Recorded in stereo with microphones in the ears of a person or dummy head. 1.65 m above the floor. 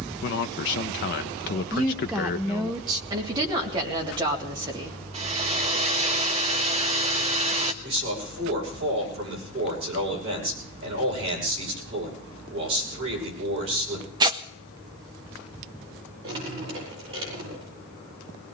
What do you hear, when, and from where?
0.2 s a man speaking: 50° left (ahead or behind), 0.9 m
1.7 s a woman speaking: 5° right (ahead or behind), 0.7 m
3.1 s a woman speaking: 25° right (ahead or behind), 3.5 m
5.1 s a hair dryer: 20° right (ahead or behind), 0.8 m
7.8 s a man speaking: 35° right (ahead or behind), 9.5 m
14.2 s tearing paper: 20° right (ahead or behind), 0.7 m
16.2 s dripping: 30° right (ahead or behind), 8 m